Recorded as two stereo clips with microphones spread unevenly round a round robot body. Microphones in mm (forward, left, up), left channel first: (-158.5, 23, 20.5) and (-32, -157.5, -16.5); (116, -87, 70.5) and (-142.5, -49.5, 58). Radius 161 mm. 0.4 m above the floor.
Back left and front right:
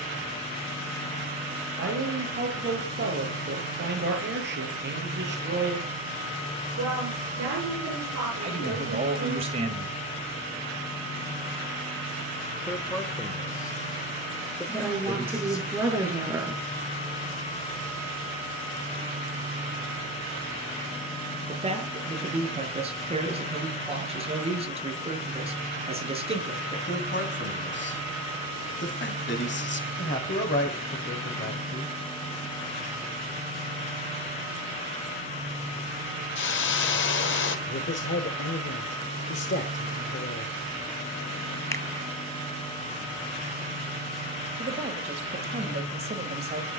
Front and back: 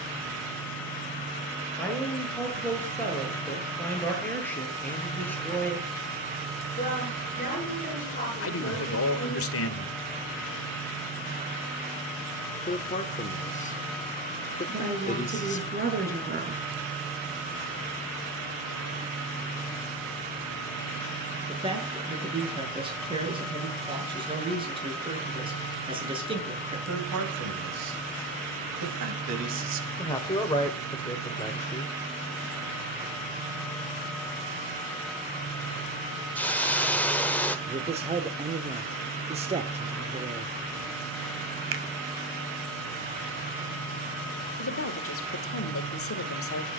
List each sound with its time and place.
1.8 s a man speaking: 90° right, 8 m
6.8 s a woman speaking: 65° right, 10 m
8.4 s a man speaking: straight ahead, 1.9 m
12.7 s a man speaking: 40° left, 0.9 m
14.7 s a woman speaking: 135° right, 7 m
21.5 s a man speaking: 120° right, 6.5 m
26.9 s a man speaking: 165° left, 3.5 m
30.0 s a man speaking: 65° left, 1.4 m
36.4 s a hiss: 75° left, 0.7 m
37.7 s a man speaking: 120° left, 1.2 m
41.7 s a finger snap: 155° right, 2 m
44.6 s a woman speaking: 5° right, 2 m